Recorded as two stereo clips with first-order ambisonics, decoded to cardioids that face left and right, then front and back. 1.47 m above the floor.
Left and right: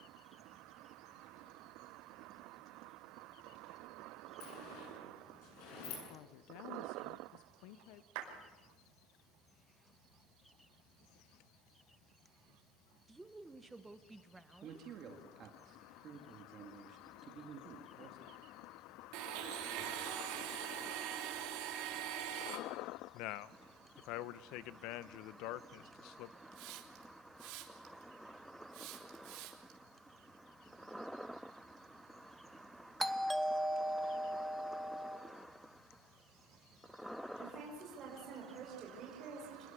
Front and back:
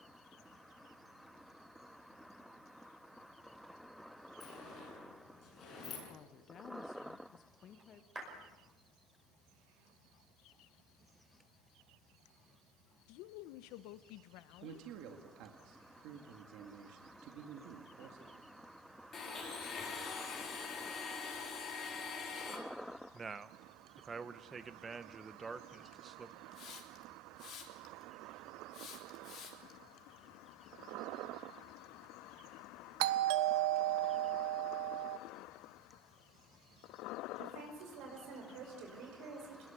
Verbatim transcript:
We shall both be drowned. The material of the palace, through the examination, to be removed also. Now, if I were to take advantage of the darkness to slip...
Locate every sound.
4.4 s a sliding door: 65° left, 8.5 m
6.1 s a woman speaking: 65° left, 0.9 m
8.2 s a clap: 100° right, 5 m
13.1 s a woman speaking: 5° right, 0.8 m
14.6 s a man speaking: 145° right, 1.9 m
19.1 s a blender: 65° right, 3.5 m
23.1 s a man speaking: 105° left, 0.8 m
26.5 s a hiss: 55° right, 3.5 m
33.0 s a doorbell: straight behind, 0.8 m
37.4 s a woman speaking: 150° right, 5 m